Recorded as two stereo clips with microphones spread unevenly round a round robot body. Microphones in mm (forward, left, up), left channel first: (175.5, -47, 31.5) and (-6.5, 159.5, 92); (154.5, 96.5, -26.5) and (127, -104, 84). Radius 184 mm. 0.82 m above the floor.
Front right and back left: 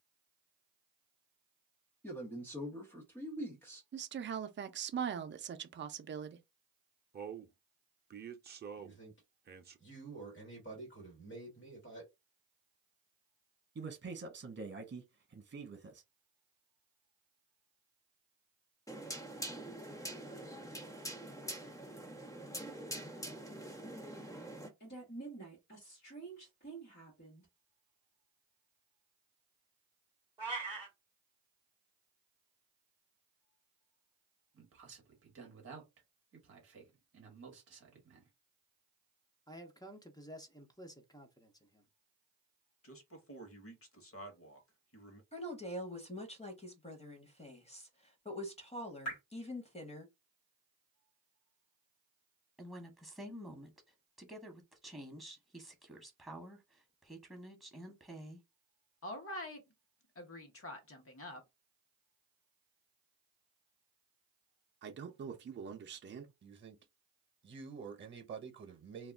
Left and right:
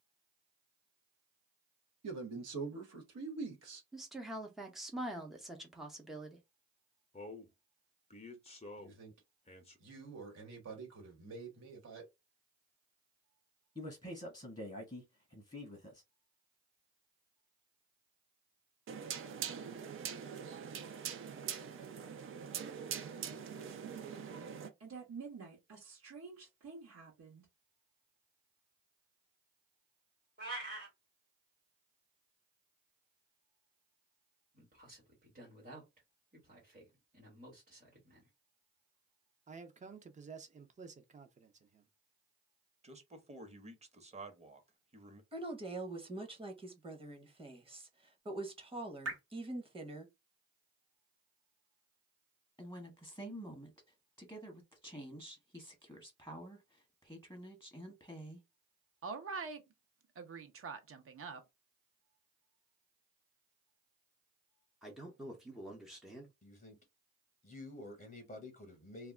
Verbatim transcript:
You haven't been sober for three weeks. Mister Halifax smiled at such a possibility. Oh, be it so. You think Answer. you or anybody could have made me if I... You must pace up some day, Ike, and feed with us. And at midnight, a strange thing happened. Couldn't possibly be done without, replied Fagin in a most decided manner. I have come to possess implicit confidence in him. Just before he reached the sidewalk, he rem- Colonel Dale was much like his brother in face, but was taller, even thinner. And when at the same moment, together with the change, he secures power, patronage, and pay. All right, agreed Trot, jumping up. I don't know if you will understand. You think you or anybody could have made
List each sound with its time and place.
2.0 s a man speaking: 125° right, 0.6 m
3.9 s a woman speaking: 95° left, 0.5 m
7.1 s a man speaking: 70° left, 0.6 m
8.8 s a man speaking: 95° right, 1.3 m
13.8 s a man speaking: 80° left, 1.2 m
18.9 s knocking: 75° right, 0.5 m
24.8 s a woman speaking: 80° right, 1.2 m
30.4 s a cat meowing: 150° right, 1.0 m
34.5 s a man speaking: 170° right, 0.9 m
39.5 s a man speaking: 10° right, 0.6 m
42.8 s a man speaking: 25° right, 1.0 m
45.3 s a woman speaking: 10° right, 1.0 m
49.0 s dripping: 90° right, 1.1 m
52.6 s a woman speaking: 35° left, 0.8 m
59.0 s a woman speaking: 55° right, 0.8 m
64.8 s a man speaking: 95° left, 0.6 m
66.4 s a man speaking: 75° left, 0.8 m